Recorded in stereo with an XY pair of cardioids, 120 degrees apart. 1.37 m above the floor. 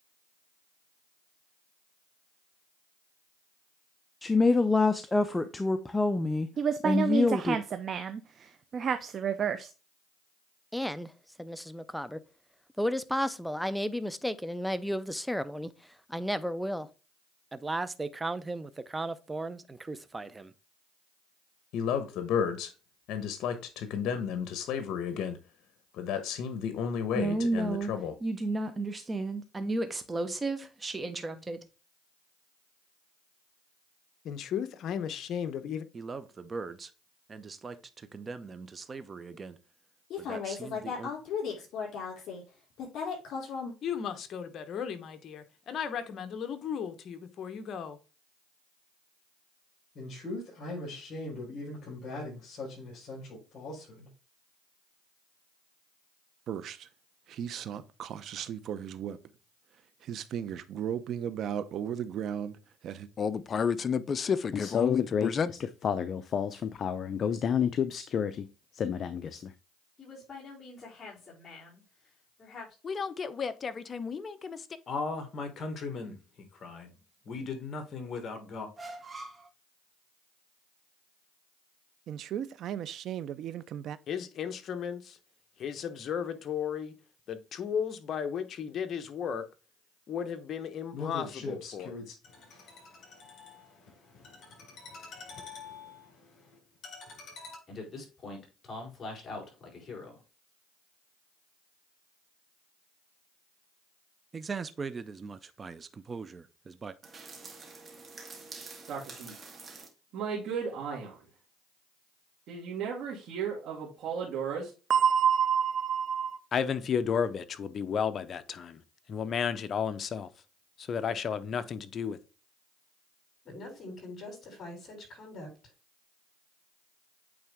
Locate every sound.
4.2 s a woman speaking: 10° left, 0.5 m
6.6 s a woman speaking: 45° right, 0.6 m
10.7 s a woman speaking: straight ahead, 0.5 m
17.5 s a man speaking: 20° right, 0.6 m
21.7 s a man speaking: 70° left, 1.0 m
27.1 s a woman speaking: 20° right, 0.7 m
29.5 s a woman speaking: 20° right, 1.3 m
34.2 s a man speaking: 60° left, 0.8 m
35.9 s a man speaking: 30° right, 0.8 m
40.1 s a woman speaking: 65° left, 4.5 m
43.8 s a woman speaking: 50° left, 1.1 m
50.0 s a man speaking: 45° left, 4.5 m
56.5 s a man speaking: 60° right, 0.7 m
63.2 s a man speaking: 35° left, 0.6 m
64.5 s a man speaking: 45° left, 0.5 m
70.0 s a woman speaking: 25° left, 4 m
72.8 s a woman speaking: 30° left, 0.8 m
74.9 s a man speaking: 40° left, 2 m
78.8 s a squeak: 25° right, 1.2 m
82.1 s a man speaking: 60° right, 0.5 m
84.1 s a man speaking: 50° left, 1.0 m
90.9 s a man speaking: 60° left, 2.5 m
92.2 s a ringtone: 60° left, 5.5 m
97.7 s a man speaking: 30° left, 4.5 m
104.3 s a man speaking: 30° right, 0.5 m
107.0 s dripping: 30° right, 1.9 m
108.9 s a man speaking: 65° right, 2.5 m
114.9 s a bell: 45° right, 0.5 m
116.5 s a man speaking: 40° left, 0.7 m
123.5 s a woman speaking: 35° left, 6 m